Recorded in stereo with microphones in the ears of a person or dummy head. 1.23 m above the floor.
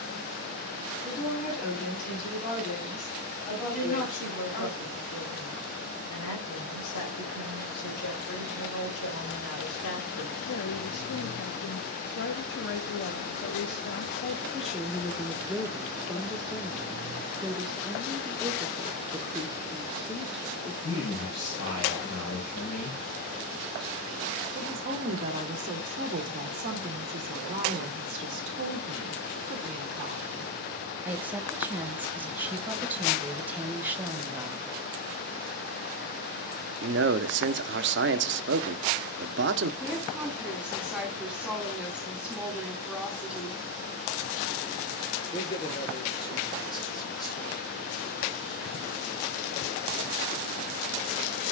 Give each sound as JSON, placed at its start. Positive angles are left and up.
{"t": 1.0, "sound": "a woman speaking", "side_deg": 40, "distance_m": 7.5}
{"t": 3.7, "sound": "a woman speaking", "side_deg": 75, "distance_m": 3.0}
{"t": 10.5, "sound": "a woman speaking", "side_deg": 55, "distance_m": 1.1}
{"t": 14.5, "sound": "a woman speaking", "side_deg": 0, "distance_m": 1.4}
{"t": 20.8, "sound": "a man speaking", "side_deg": 60, "distance_m": 5.0}
{"t": 24.6, "sound": "a woman speaking", "side_deg": -40, "distance_m": 1.7}
{"t": 31.1, "sound": "a woman speaking", "side_deg": -10, "distance_m": 1.4}
{"t": 36.8, "sound": "a man speaking", "side_deg": -55, "distance_m": 0.9}
{"t": 39.8, "sound": "a woman speaking", "side_deg": 5, "distance_m": 2.5}
{"t": 45.3, "sound": "a man speaking", "side_deg": 25, "distance_m": 1.3}